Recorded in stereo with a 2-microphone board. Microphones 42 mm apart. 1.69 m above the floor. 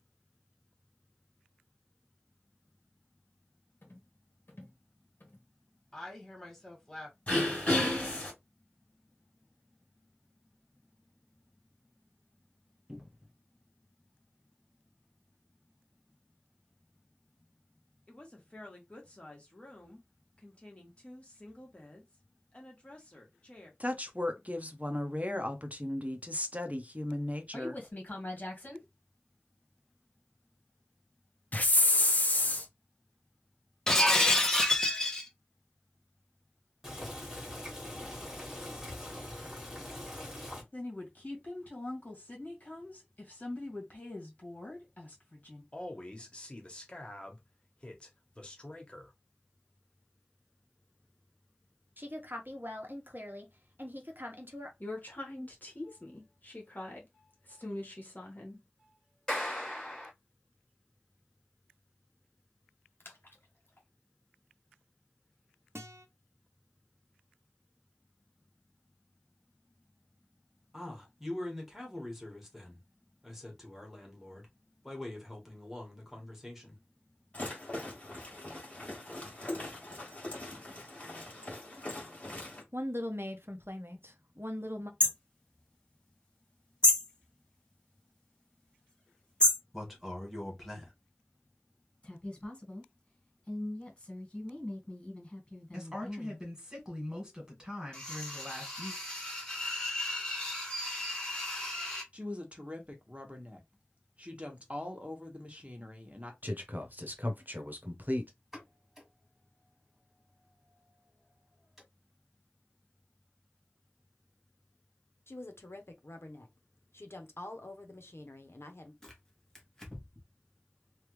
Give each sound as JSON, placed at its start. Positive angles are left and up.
{"t": 3.8, "sound": "a rattle", "side_deg": 55, "distance_m": 1.2}
{"t": 5.9, "sound": "a woman speaking", "side_deg": 5, "distance_m": 1.4}
{"t": 7.3, "sound": "throat clearing", "side_deg": 30, "distance_m": 2.0}
{"t": 12.9, "sound": "a cupboard door", "side_deg": -5, "distance_m": 0.8}
{"t": 18.1, "sound": "a woman speaking", "side_deg": 30, "distance_m": 1.4}
{"t": 23.8, "sound": "a woman speaking", "side_deg": -35, "distance_m": 0.6}
{"t": 27.5, "sound": "a woman speaking", "side_deg": 40, "distance_m": 1.8}
{"t": 31.5, "sound": "a hiss", "side_deg": 40, "distance_m": 0.6}
{"t": 33.9, "sound": "breaking glass", "side_deg": 15, "distance_m": 0.8}
{"t": 36.8, "sound": "boiling", "side_deg": -5, "distance_m": 1.6}
{"t": 40.7, "sound": "a woman speaking", "side_deg": 40, "distance_m": 1.9}
{"t": 45.7, "sound": "a man speaking", "side_deg": 25, "distance_m": 1.1}
{"t": 52.0, "sound": "a woman speaking", "side_deg": -50, "distance_m": 0.9}
{"t": 54.8, "sound": "a woman speaking", "side_deg": 45, "distance_m": 1.3}
{"t": 59.3, "sound": "a clap", "side_deg": 15, "distance_m": 1.4}
{"t": 63.0, "sound": "a splash", "side_deg": 65, "distance_m": 0.8}
{"t": 65.8, "sound": "a guitar", "side_deg": -75, "distance_m": 0.6}
{"t": 70.7, "sound": "a man speaking", "side_deg": -5, "distance_m": 1.5}
{"t": 77.3, "sound": "a rattle", "side_deg": 35, "distance_m": 1.8}
{"t": 82.7, "sound": "a woman speaking", "side_deg": -70, "distance_m": 0.6}
{"t": 85.0, "sound": "hammering", "side_deg": 25, "distance_m": 1.4}
{"t": 89.7, "sound": "a man speaking", "side_deg": 0, "distance_m": 1.8}
{"t": 92.0, "sound": "a woman speaking", "side_deg": 25, "distance_m": 1.4}
{"t": 95.7, "sound": "a woman speaking", "side_deg": -10, "distance_m": 1.8}
{"t": 97.9, "sound": "cutlery clinking", "side_deg": 20, "distance_m": 1.6}
{"t": 102.1, "sound": "a woman speaking", "side_deg": -30, "distance_m": 1.0}
{"t": 106.4, "sound": "a man speaking", "side_deg": -45, "distance_m": 0.9}
{"t": 108.5, "sound": "a pop", "side_deg": -5, "distance_m": 2.0}
{"t": 115.3, "sound": "a woman speaking", "side_deg": 75, "distance_m": 0.8}
{"t": 119.0, "sound": "tearing paper", "side_deg": 15, "distance_m": 1.1}